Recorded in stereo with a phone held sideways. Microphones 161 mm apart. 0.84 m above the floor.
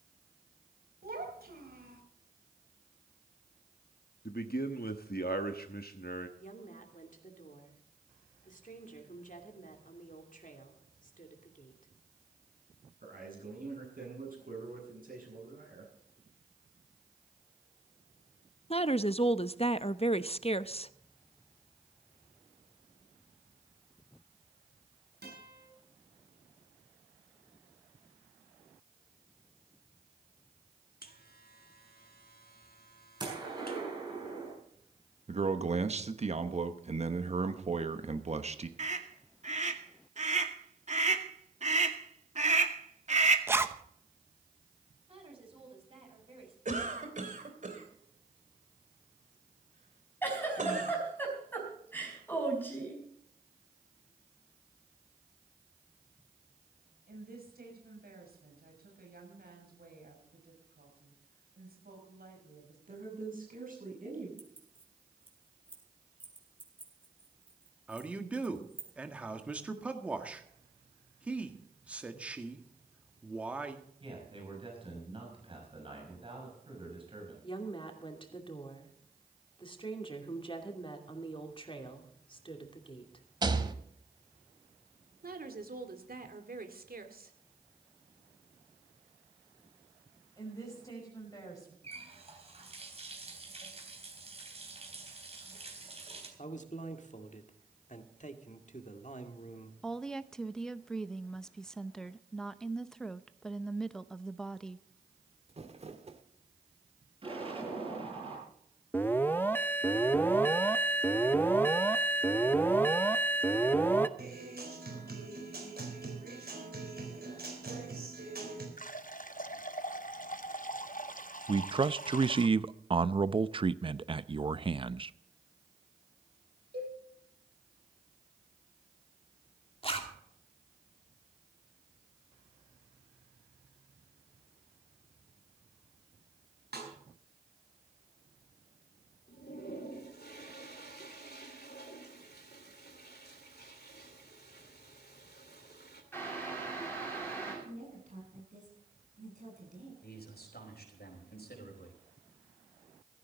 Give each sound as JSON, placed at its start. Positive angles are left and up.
{"t": 1.0, "sound": "a child speaking", "side_deg": -75, "distance_m": 3.0}
{"t": 4.2, "sound": "a man speaking", "side_deg": 70, "distance_m": 1.0}
{"t": 6.4, "sound": "a woman speaking", "side_deg": 55, "distance_m": 3.0}
{"t": 13.0, "sound": "a man speaking", "side_deg": -60, "distance_m": 8.5}
{"t": 18.7, "sound": "a woman speaking", "side_deg": 40, "distance_m": 0.6}
{"t": 25.2, "sound": "a guitar", "side_deg": -80, "distance_m": 7.5}
{"t": 31.0, "sound": "a buzzer", "side_deg": 70, "distance_m": 1.5}
{"t": 33.2, "sound": "a gunshot", "side_deg": -25, "distance_m": 7.0}
{"t": 35.3, "sound": "a man speaking", "side_deg": -45, "distance_m": 1.1}
{"t": 38.8, "sound": "a scream", "side_deg": -45, "distance_m": 2.0}
{"t": 43.5, "sound": "a zipper", "side_deg": -15, "distance_m": 0.9}
{"t": 45.1, "sound": "a woman speaking", "side_deg": -35, "distance_m": 6.0}
{"t": 46.6, "sound": "a cough", "side_deg": -50, "distance_m": 3.0}
{"t": 50.2, "sound": "a giggle", "side_deg": 10, "distance_m": 4.5}
{"t": 57.1, "sound": "a woman speaking", "side_deg": -75, "distance_m": 6.0}
{"t": 62.9, "sound": "a woman speaking", "side_deg": -60, "distance_m": 8.0}
{"t": 64.4, "sound": "keys jangling", "side_deg": 35, "distance_m": 4.0}
{"t": 67.9, "sound": "a man speaking", "side_deg": -10, "distance_m": 1.7}
{"t": 74.0, "sound": "a man speaking", "side_deg": -35, "distance_m": 6.5}
{"t": 77.4, "sound": "a woman speaking", "side_deg": 35, "distance_m": 2.5}
{"t": 83.4, "sound": "a rattle", "side_deg": -30, "distance_m": 1.2}
{"t": 85.2, "sound": "a woman speaking", "side_deg": -65, "distance_m": 2.0}
{"t": 90.4, "sound": "a woman speaking", "side_deg": 20, "distance_m": 5.0}
{"t": 91.8, "sound": "a running tap", "side_deg": -40, "distance_m": 3.5}
{"t": 96.4, "sound": "a man speaking", "side_deg": 50, "distance_m": 1.8}
{"t": 99.8, "sound": "a woman speaking", "side_deg": 5, "distance_m": 0.7}
{"t": 105.5, "sound": "crumpling", "side_deg": -40, "distance_m": 1.3}
{"t": 107.2, "sound": "an explosion", "side_deg": -35, "distance_m": 10.0}
{"t": 108.9, "sound": "an alarm", "side_deg": 10, "distance_m": 0.7}
{"t": 114.2, "sound": "a guitar", "side_deg": -75, "distance_m": 4.0}
{"t": 118.8, "sound": "a running tap", "side_deg": 55, "distance_m": 0.7}
{"t": 121.5, "sound": "a man speaking", "side_deg": -35, "distance_m": 0.5}
{"t": 126.7, "sound": "a cowbell", "side_deg": -85, "distance_m": 8.5}
{"t": 129.8, "sound": "a zipper", "side_deg": 35, "distance_m": 2.5}
{"t": 136.7, "sound": "a snare drum", "side_deg": -85, "distance_m": 5.5}
{"t": 139.3, "sound": "a toilet flushing", "side_deg": 80, "distance_m": 2.5}
{"t": 146.1, "sound": "boiling", "side_deg": 10, "distance_m": 7.0}
{"t": 147.7, "sound": "a woman speaking", "side_deg": -50, "distance_m": 7.0}
{"t": 150.0, "sound": "a man speaking", "side_deg": 80, "distance_m": 4.5}